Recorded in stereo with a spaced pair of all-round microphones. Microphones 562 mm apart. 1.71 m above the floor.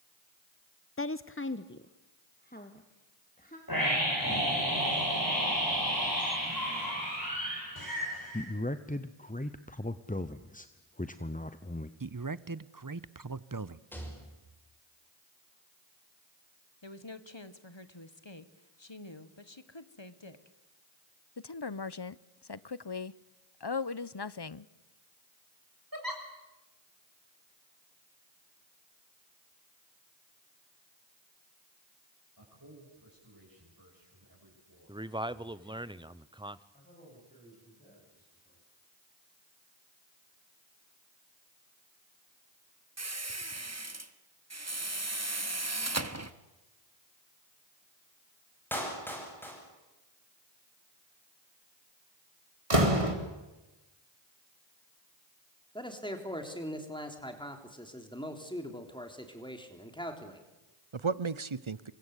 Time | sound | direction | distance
1.0 | a woman speaking | 25° left (ahead or behind) | 0.6 m
3.7 | a scream | 40° left (ahead or behind) | 7.5 m
8.3 | a man speaking | 15° left (ahead or behind) | 0.8 m
12.0 | a man speaking | 35° right (ahead or behind) | 0.8 m
13.9 | a rattle | 5° left (ahead or behind) | 6 m
16.8 | a woman speaking | 50° left (ahead or behind) | 1.6 m
21.4 | a woman speaking | 45° left (ahead or behind) | 0.8 m
25.9 | a giggle | 35° right (ahead or behind) | 4.5 m
32.4 | a man speaking | 40° right (ahead or behind) | 7 m
34.9 | a man speaking | 10° right (ahead or behind) | 0.9 m
36.7 | a man speaking | 15° left (ahead or behind) | 10 m
43.0 | a squeak | 25° right (ahead or behind) | 1.2 m
48.7 | a clap | 5° left (ahead or behind) | 9 m
52.7 | a door slam | 70° right (ahead or behind) | 3.5 m
55.8 | a man speaking | 10° left (ahead or behind) | 3.5 m
60.9 | a man speaking | 55° right (ahead or behind) | 0.9 m